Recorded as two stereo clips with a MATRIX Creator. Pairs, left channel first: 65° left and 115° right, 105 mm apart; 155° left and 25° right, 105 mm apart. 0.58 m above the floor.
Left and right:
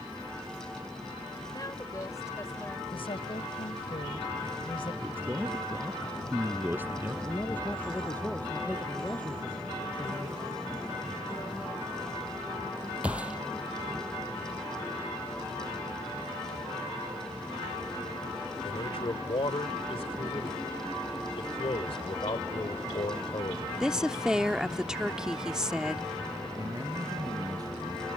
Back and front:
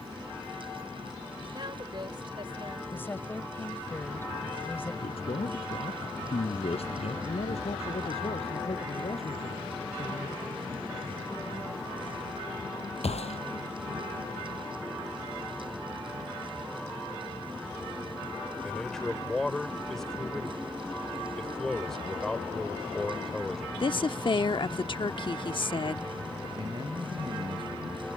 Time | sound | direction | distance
1.5 | a woman speaking | 20° left | ?
2.9 | a woman speaking | 90° left | ?
5.0 | a man speaking | 175° left | ?
7.3 | a man speaking | 140° left | ?
13.0 | a gunshot | 170° left | ?
18.6 | a man speaking | 75° left | ?
23.8 | a woman speaking | 165° left | ?
26.6 | a man speaking | 60° right | ?